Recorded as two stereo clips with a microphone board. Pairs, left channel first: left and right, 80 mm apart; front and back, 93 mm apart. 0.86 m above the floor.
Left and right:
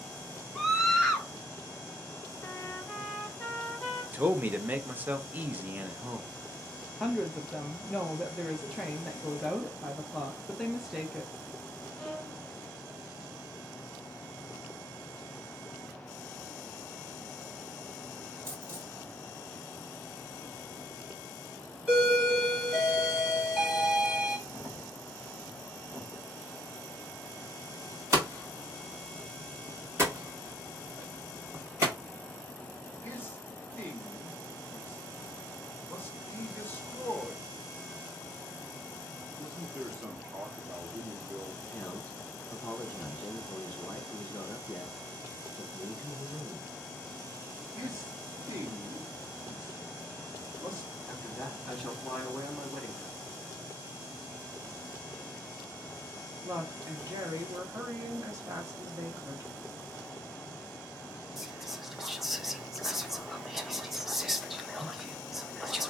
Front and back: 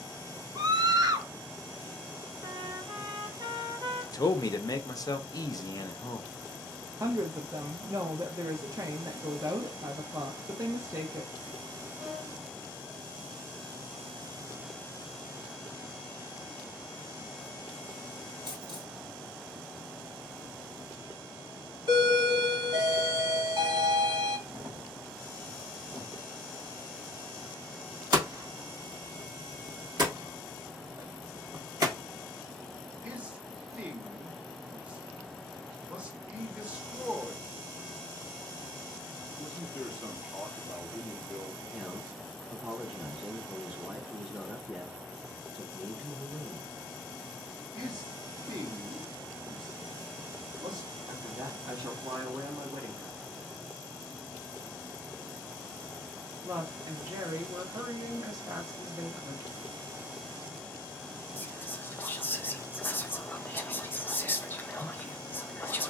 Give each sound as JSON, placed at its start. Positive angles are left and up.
{"t": 0.6, "sound": "a scream", "azimuth_deg": -175, "distance_m": 0.8}
{"t": 2.4, "sound": "a trumpet", "azimuth_deg": 160, "distance_m": 1.4}
{"t": 4.1, "sound": "a man speaking", "azimuth_deg": -30, "distance_m": 0.5}
{"t": 7.0, "sound": "a woman speaking", "azimuth_deg": -175, "distance_m": 0.6}
{"t": 12.0, "sound": "a violin", "azimuth_deg": -175, "distance_m": 1.0}
{"t": 18.5, "sound": "a dropped coin", "azimuth_deg": -145, "distance_m": 1.9}
{"t": 21.9, "sound": "a doorbell", "azimuth_deg": -170, "distance_m": 2.5}
{"t": 24.5, "sound": "a crack", "azimuth_deg": -150, "distance_m": 1.7}
{"t": 28.1, "sound": "hammering", "azimuth_deg": -140, "distance_m": 1.7}
{"t": 33.0, "sound": "a man speaking", "azimuth_deg": 120, "distance_m": 1.0}
{"t": 39.4, "sound": "a man speaking", "azimuth_deg": -100, "distance_m": 1.0}
{"t": 41.6, "sound": "a man speaking", "azimuth_deg": 110, "distance_m": 0.7}
{"t": 47.8, "sound": "a man speaking", "azimuth_deg": -130, "distance_m": 1.3}
{"t": 51.1, "sound": "a man speaking", "azimuth_deg": 175, "distance_m": 1.7}
{"t": 56.4, "sound": "a woman speaking", "azimuth_deg": -135, "distance_m": 1.4}
{"t": 61.4, "sound": "whispering", "azimuth_deg": -10, "distance_m": 0.5}